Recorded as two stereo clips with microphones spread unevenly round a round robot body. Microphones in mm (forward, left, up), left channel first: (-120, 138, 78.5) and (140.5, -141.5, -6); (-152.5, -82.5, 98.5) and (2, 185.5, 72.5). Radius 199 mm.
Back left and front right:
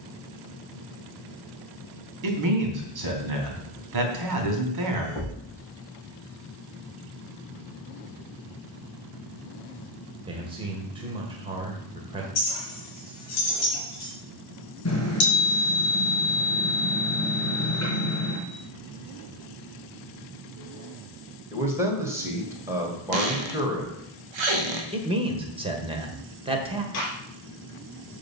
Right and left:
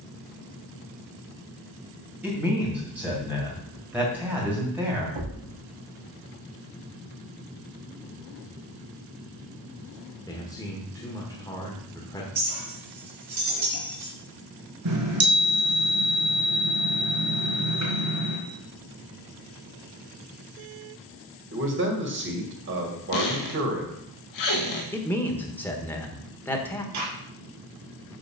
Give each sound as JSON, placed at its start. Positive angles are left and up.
{"t": 2.2, "sound": "a man speaking", "azimuth_deg": -25, "distance_m": 2.5}
{"t": 5.2, "sound": "a thud", "azimuth_deg": 55, "distance_m": 4.0}
{"t": 10.3, "sound": "a man speaking", "azimuth_deg": -45, "distance_m": 1.5}
{"t": 12.3, "sound": "a clink", "azimuth_deg": 80, "distance_m": 4.5}
{"t": 14.8, "sound": "a chime", "azimuth_deg": 85, "distance_m": 4.0}
{"t": 21.5, "sound": "a man speaking", "azimuth_deg": 25, "distance_m": 2.0}
{"t": 23.1, "sound": "a squeak", "azimuth_deg": -80, "distance_m": 1.6}
{"t": 24.9, "sound": "a man speaking", "azimuth_deg": -35, "distance_m": 1.4}
{"t": 26.9, "sound": "a gunshot", "azimuth_deg": 85, "distance_m": 3.5}